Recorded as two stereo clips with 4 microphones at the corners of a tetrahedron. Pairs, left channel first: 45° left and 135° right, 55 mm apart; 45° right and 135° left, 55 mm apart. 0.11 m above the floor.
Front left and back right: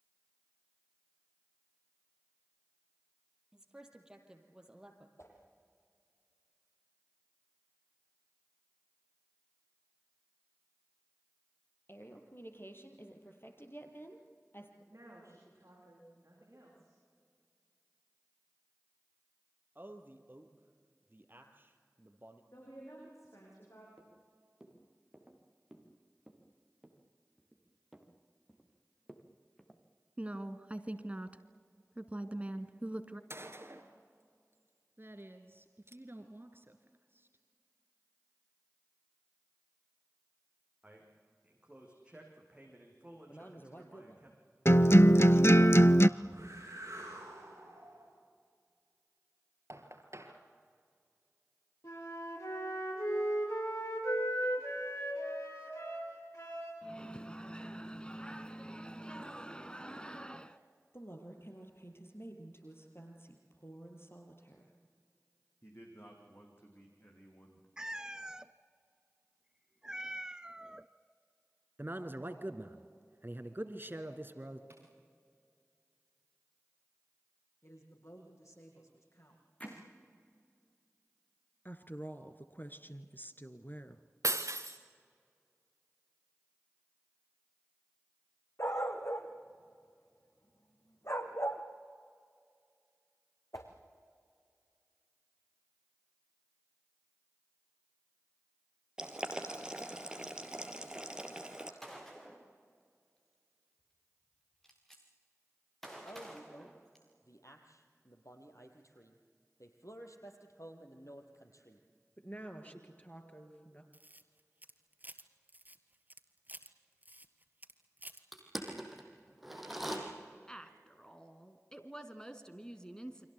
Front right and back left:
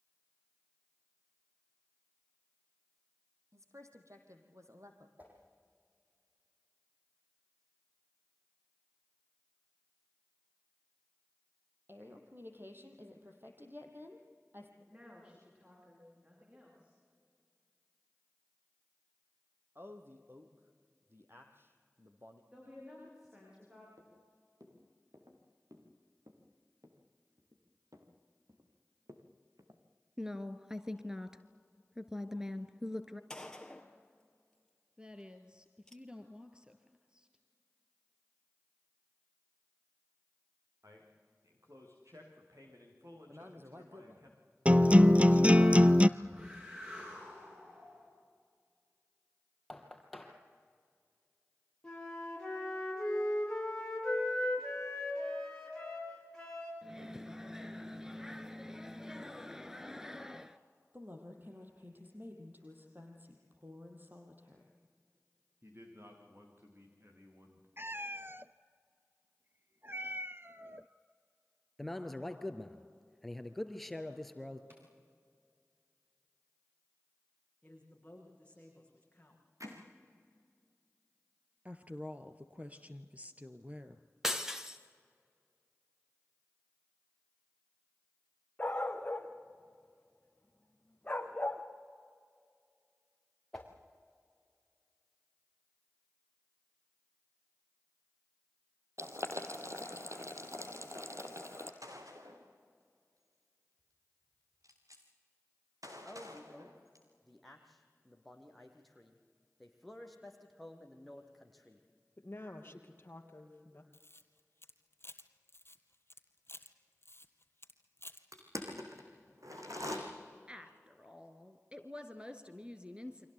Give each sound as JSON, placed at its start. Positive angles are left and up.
{"t": 3.5, "sound": "a woman speaking", "azimuth_deg": 150, "distance_m": 3.5}
{"t": 5.2, "sound": "a whoosh", "azimuth_deg": 75, "distance_m": 5.5}
{"t": 11.9, "sound": "a woman speaking", "azimuth_deg": 90, "distance_m": 4.0}
{"t": 14.8, "sound": "a woman speaking", "azimuth_deg": -160, "distance_m": 9.5}
{"t": 19.8, "sound": "a man speaking", "azimuth_deg": 175, "distance_m": 3.5}
{"t": 22.5, "sound": "a woman speaking", "azimuth_deg": 60, "distance_m": 8.0}
{"t": 24.0, "sound": "footsteps", "azimuth_deg": 150, "distance_m": 6.0}
{"t": 30.2, "sound": "a woman speaking", "azimuth_deg": -160, "distance_m": 1.2}
{"t": 33.3, "sound": "a gunshot", "azimuth_deg": -120, "distance_m": 2.0}
{"t": 35.0, "sound": "a woman speaking", "azimuth_deg": -155, "distance_m": 1.8}
{"t": 40.8, "sound": "a man speaking", "azimuth_deg": 155, "distance_m": 7.5}
{"t": 43.3, "sound": "a man speaking", "azimuth_deg": 95, "distance_m": 3.0}
{"t": 44.6, "sound": "a guitar", "azimuth_deg": 70, "distance_m": 0.6}
{"t": 46.2, "sound": "a whoosh", "azimuth_deg": -165, "distance_m": 9.5}
{"t": 49.7, "sound": "knocking", "azimuth_deg": -135, "distance_m": 2.5}
{"t": 51.8, "sound": "a flute", "azimuth_deg": 30, "distance_m": 8.5}
{"t": 56.8, "sound": "a microwave", "azimuth_deg": 75, "distance_m": 0.9}
{"t": 60.9, "sound": "a woman speaking", "azimuth_deg": 85, "distance_m": 3.5}
{"t": 65.6, "sound": "a man speaking", "azimuth_deg": 90, "distance_m": 7.0}
{"t": 67.8, "sound": "a cat meowing", "azimuth_deg": 155, "distance_m": 0.7}
{"t": 71.8, "sound": "a man speaking", "azimuth_deg": -130, "distance_m": 1.7}
{"t": 74.7, "sound": "tapping", "azimuth_deg": 180, "distance_m": 7.0}
{"t": 77.6, "sound": "a woman speaking", "azimuth_deg": 25, "distance_m": 7.5}
{"t": 79.6, "sound": "hammering", "azimuth_deg": 115, "distance_m": 5.5}
{"t": 81.7, "sound": "a woman speaking", "azimuth_deg": 80, "distance_m": 1.7}
{"t": 84.2, "sound": "breaking glass", "azimuth_deg": -145, "distance_m": 1.7}
{"t": 88.6, "sound": "a dog barking", "azimuth_deg": 20, "distance_m": 2.5}
{"t": 93.5, "sound": "a whoosh", "azimuth_deg": 30, "distance_m": 4.0}
{"t": 99.0, "sound": "boiling", "azimuth_deg": 150, "distance_m": 2.5}
{"t": 101.8, "sound": "a gunshot", "azimuth_deg": 130, "distance_m": 4.5}
{"t": 106.0, "sound": "a man speaking", "azimuth_deg": 45, "distance_m": 3.5}
{"t": 112.2, "sound": "a woman speaking", "azimuth_deg": -5, "distance_m": 3.0}
{"t": 113.9, "sound": "a camera shutter", "azimuth_deg": -80, "distance_m": 1.5}
{"t": 118.3, "sound": "crushing", "azimuth_deg": 140, "distance_m": 4.0}
{"t": 120.5, "sound": "a woman speaking", "azimuth_deg": 100, "distance_m": 1.5}